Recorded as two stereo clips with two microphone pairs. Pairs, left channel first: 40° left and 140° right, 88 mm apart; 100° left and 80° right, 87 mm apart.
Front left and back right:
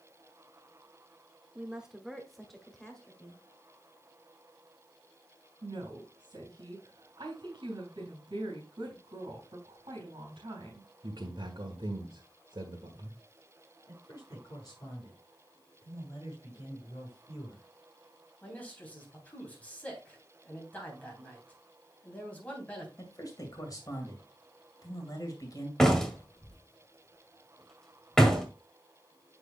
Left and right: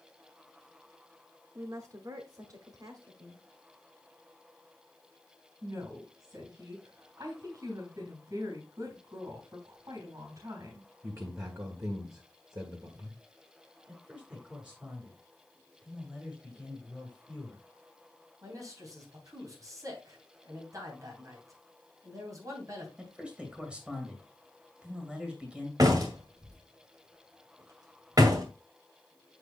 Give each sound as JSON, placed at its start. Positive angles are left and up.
{"t": 1.6, "sound": "a woman speaking", "azimuth_deg": -75, "distance_m": 0.7}
{"t": 5.6, "sound": "a woman speaking", "azimuth_deg": -120, "distance_m": 3.5}
{"t": 11.0, "sound": "a man speaking", "azimuth_deg": -120, "distance_m": 1.5}
{"t": 13.9, "sound": "a man speaking", "azimuth_deg": -5, "distance_m": 4.5}
{"t": 18.4, "sound": "a man speaking", "azimuth_deg": -35, "distance_m": 3.5}
{"t": 23.0, "sound": "a man speaking", "azimuth_deg": -5, "distance_m": 2.5}
{"t": 25.8, "sound": "a door slam", "azimuth_deg": -45, "distance_m": 1.8}